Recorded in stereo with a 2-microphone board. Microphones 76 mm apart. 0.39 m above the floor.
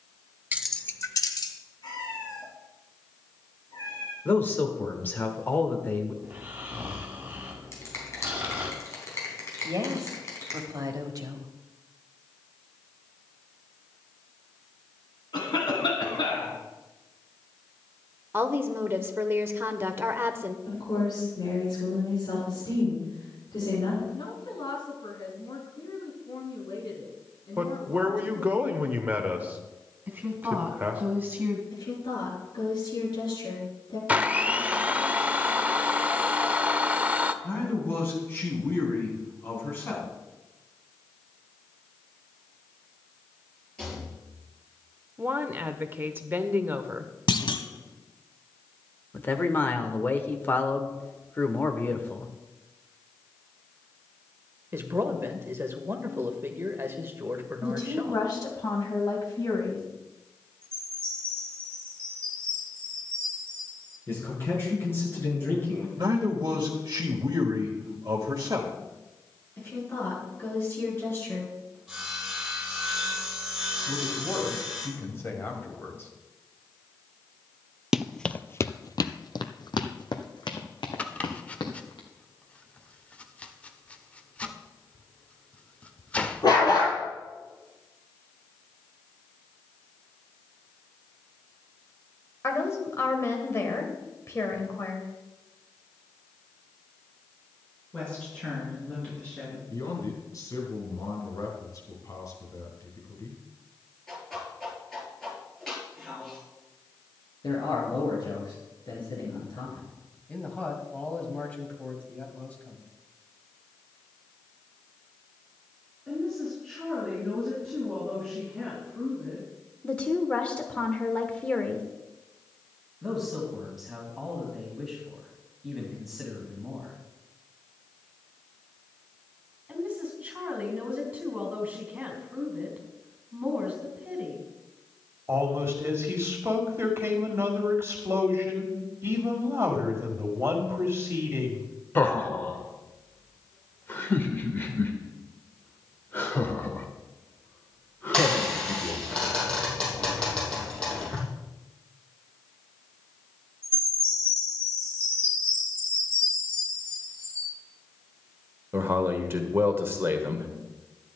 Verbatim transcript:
Those silkworms have all that they would. All these motives for Lear's conduct are absent. Of course, Mary's womanly self esteem, to say nothing. No But where were you going when you met us? If your thought Tip goes to your if your thought goes to your gesture, then Neither was she weary of herself. One advocates bending over. With every mile, the way he followed grew more beautiful. His Broadbent is as wonderful a figure as his George the Bernard two Shaw. rushed upon her like fury. His coquetry consisted in drinking. Neither was she weary of herself. If your thought goes to your gesture, With his words, he can say afterwards. are those our men there? Pierre inquired. West turned and looked at the ship. Beyond it, several minor rapids were passed without difficulty. There are lower jokes than sitting on top. In the hut, all is marching towards the utmost comfort. And Missus Charlie knows it too, although she can't prove it. The two rushed upon her like fury. Those silkworms have all that they wish for, even considerably more. And Missus Charlie knows it too, although she can't prove it. More's the pity. Almost as he spoke, there came another explosion, even louder than the one preceding. Norhala, you did well to slay them.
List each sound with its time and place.
0.5 s keys jangling: 25° right (ahead or behind), 0.6 m; by 1.5 s 65° left (ahead or behind), 1.3 m
1.8 s a cat meowing: 70° left (ahead or behind), 4.5 m
4.2 s a man speaking: 25° left (ahead or behind), 1.3 m
6.2 s snoring: 20° right (ahead or behind), 2 m
7.7 s a finger snap: 40° left (ahead or behind), 3.5 m
9.6 s a woman speaking: 50° right (ahead or behind), 1.4 m
15.3 s a cough: 75° left (ahead or behind), 3.5 m
18.3 s a woman speaking: 30° right (ahead or behind), 0.9 m
20.6 s a woman speaking: 70° left (ahead or behind), 5.5 m
24.1 s a woman speaking: 75° left (ahead or behind), 3.5 m
27.6 s a man speaking: 25° right (ahead or behind), 1.0 m
30.1 s a woman speaking: 25° right (ahead or behind), 3 m
31.7 s a woman speaking: 75° left (ahead or behind), 5.5 m
34.1 s a blender: 20° right (ahead or behind), 0.5 m
37.4 s a man speaking: 30° left (ahead or behind), 3.5 m
43.8 s a rattle: 10° left (ahead or behind), 6 m
45.2 s a woman speaking: 25° right (ahead or behind), 0.8 m
47.3 s a clunk: 75° left (ahead or behind), 0.7 m
49.1 s a man speaking: 25° left (ahead or behind), 0.9 m
54.7 s a man speaking: 30° right (ahead or behind), 1.3 m
57.6 s a woman speaking: 60° left (ahead or behind), 2.5 m
60.6 s a chime: 15° left (ahead or behind), 6 m
64.1 s a man speaking: 30° left (ahead or behind), 7 m
66.0 s a man speaking: 50° right (ahead or behind), 1.4 m
69.6 s a woman speaking: 30° left (ahead or behind), 6 m
71.9 s sawing: centre (ahead or behind), 5.5 m
73.9 s a man speaking: 30° left (ahead or behind), 2.5 m
77.9 s running footsteps: 5° right (ahead or behind), 0.5 m; by 82.0 s 70° left (ahead or behind), 2.5 m
81.0 s chopping: 20° left (ahead or behind), 0.8 m
86.4 s a dog barking: 60° left (ahead or behind), 5 m
92.4 s a woman speaking: 35° left (ahead or behind), 1.9 m
97.9 s a woman speaking: 15° left (ahead or behind), 5.5 m
99.7 s a man speaking: 45° left (ahead or behind), 3.5 m
104.1 s a whoosh: 5° left (ahead or behind), 4.5 m
107.4 s a man speaking: 75° left (ahead or behind), 6 m
110.3 s a man speaking: 20° left (ahead or behind), 2.5 m
116.1 s a woman speaking: 5° left (ahead or behind), 4 m
119.8 s a woman speaking: 15° left (ahead or behind), 1.1 m
123.0 s a man speaking: centre (ahead or behind), 2.5 m
129.7 s a woman speaking: 15° right (ahead or behind), 4 m
135.3 s a man speaking: 35° right (ahead or behind), 2 m
141.9 s laughter: 30° left (ahead or behind), 1.2 m
148.1 s frying: 15° left (ahead or behind), 4 m
153.6 s a chime: 20° left (ahead or behind), 6.5 m
158.7 s a man speaking: 30° right (ahead or behind), 1.2 m